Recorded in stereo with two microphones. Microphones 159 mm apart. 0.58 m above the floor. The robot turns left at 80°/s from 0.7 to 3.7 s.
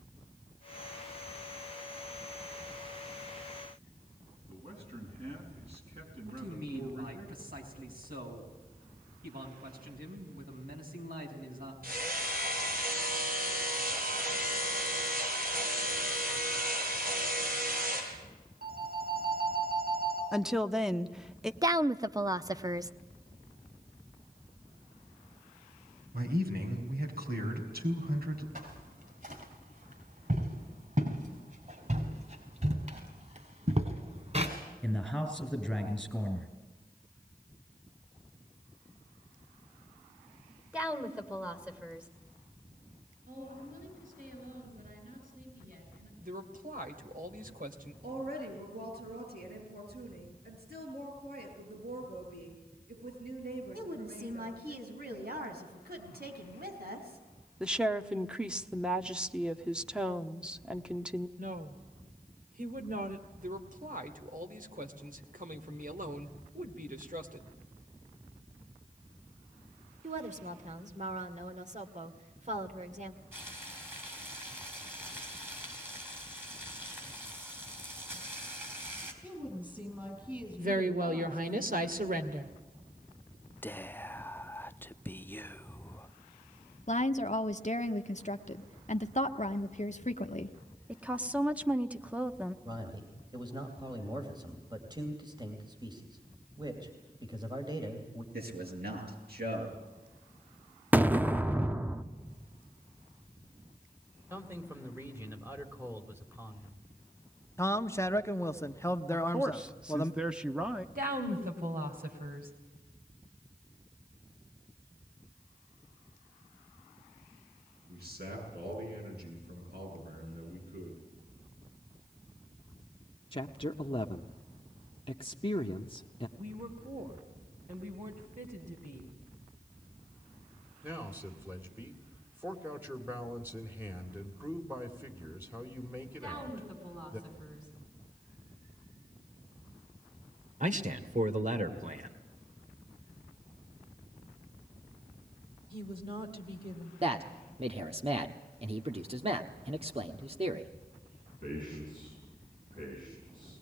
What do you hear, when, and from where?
4.5 s a man speaking: 40° right (ahead or behind), 6.5 m
6.3 s a man speaking: 70° right (ahead or behind), 5 m
11.8 s hammering: 65° right (ahead or behind), 4 m
18.6 s a phone ringing: 70° right (ahead or behind), 5.5 m
20.3 s a woman speaking: 5° right (ahead or behind), 0.8 m
21.6 s a woman speaking: 25° right (ahead or behind), 0.7 m
26.1 s a man speaking: 75° right (ahead or behind), 5 m
28.6 s footsteps: 60° right (ahead or behind), 7.5 m; by 34.6 s 45° right (ahead or behind), 4 m
34.8 s a man speaking: centre (ahead or behind), 3.5 m
40.7 s a woman speaking: 10° right (ahead or behind), 2.5 m
43.3 s a woman speaking: 65° right (ahead or behind), 9.5 m
46.2 s a man speaking: 60° right (ahead or behind), 2.5 m
48.0 s a woman speaking: 75° right (ahead or behind), 9.5 m
53.7 s a woman speaking: 75° right (ahead or behind), 5.5 m
57.6 s a woman speaking: 5° right (ahead or behind), 1.0 m
61.4 s a woman speaking: 60° right (ahead or behind), 2.5 m
63.4 s a man speaking: 60° right (ahead or behind), 2 m
70.0 s a woman speaking: 50° right (ahead or behind), 2 m
73.3 s frying: 15° right (ahead or behind), 4.5 m
79.2 s a woman speaking: 10° right (ahead or behind), 7 m
80.6 s a woman speaking: 60° right (ahead or behind), 2 m
83.6 s whispering: 10° left (ahead or behind), 0.6 m
86.9 s a woman speaking: 50° left (ahead or behind), 0.9 m
90.9 s a woman speaking: 10° right (ahead or behind), 0.8 m
92.7 s a man speaking: 25° right (ahead or behind), 2.5 m
98.3 s a man speaking: 75° right (ahead or behind), 7.5 m
100.9 s an explosion: 10° right (ahead or behind), 0.8 m
104.3 s a man speaking: 15° right (ahead or behind), 3 m
107.6 s a man speaking: 15° left (ahead or behind), 0.9 m
109.1 s a man speaking: 5° right (ahead or behind), 0.8 m
111.0 s a woman speaking: 65° right (ahead or behind), 3 m
117.9 s a man speaking: 80° right, 9 m
123.3 s a man speaking: 35° left (ahead or behind), 0.9 m
126.4 s a woman speaking: 55° right (ahead or behind), 2.5 m
130.8 s a man speaking: 10° right (ahead or behind), 2.5 m
136.2 s a woman speaking: 30° right (ahead or behind), 6 m
140.6 s a man speaking: 50° right (ahead or behind), 2 m
145.7 s a woman speaking: 35° right (ahead or behind), 2.5 m
147.0 s a man speaking: 40° right (ahead or behind), 1.1 m
151.4 s a man speaking: 60° right (ahead or behind), 7.5 m